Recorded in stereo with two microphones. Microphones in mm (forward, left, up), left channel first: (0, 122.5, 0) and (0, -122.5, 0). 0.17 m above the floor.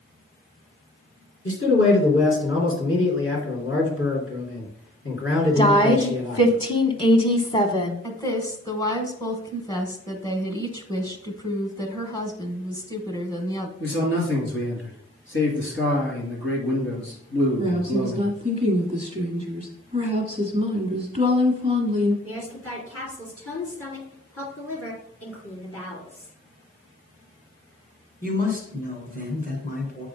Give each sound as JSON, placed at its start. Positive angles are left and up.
{"t": 1.4, "sound": "a man speaking", "side_deg": 50, "distance_m": 2.5}
{"t": 5.6, "sound": "a woman speaking", "side_deg": 20, "distance_m": 1.0}
{"t": 8.0, "sound": "a woman speaking", "side_deg": 15, "distance_m": 1.1}
{"t": 13.8, "sound": "a man speaking", "side_deg": 50, "distance_m": 2.5}
{"t": 17.6, "sound": "a woman speaking", "side_deg": -20, "distance_m": 1.4}
{"t": 22.2, "sound": "a woman speaking", "side_deg": 60, "distance_m": 3.0}
{"t": 28.2, "sound": "a man speaking", "side_deg": 30, "distance_m": 2.0}